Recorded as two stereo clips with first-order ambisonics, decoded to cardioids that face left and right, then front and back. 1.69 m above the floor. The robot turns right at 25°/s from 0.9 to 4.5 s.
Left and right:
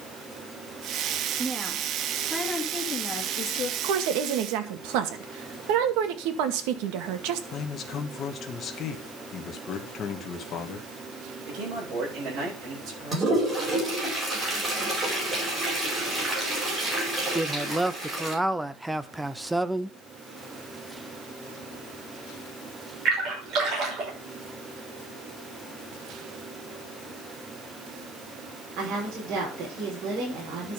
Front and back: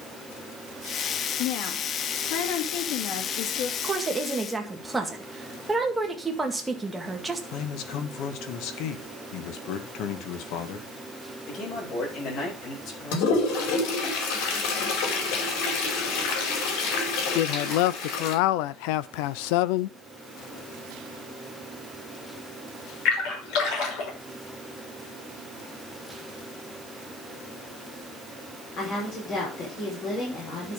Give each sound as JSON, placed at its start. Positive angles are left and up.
{"t": 1.4, "sound": "a woman speaking", "azimuth_deg": -25, "distance_m": 2.5}
{"t": 3.8, "sound": "a woman speaking", "azimuth_deg": -115, "distance_m": 1.9}
{"t": 7.5, "sound": "a man speaking", "azimuth_deg": 30, "distance_m": 1.9}
{"t": 11.5, "sound": "a man speaking", "azimuth_deg": -50, "distance_m": 9.0}
{"t": 13.1, "sound": "a toilet flushing", "azimuth_deg": -15, "distance_m": 5.5}
{"t": 17.4, "sound": "a man speaking", "azimuth_deg": -5, "distance_m": 0.6}
{"t": 23.1, "sound": "a splash", "azimuth_deg": -35, "distance_m": 6.0}
{"t": 28.8, "sound": "a woman speaking", "azimuth_deg": -50, "distance_m": 5.5}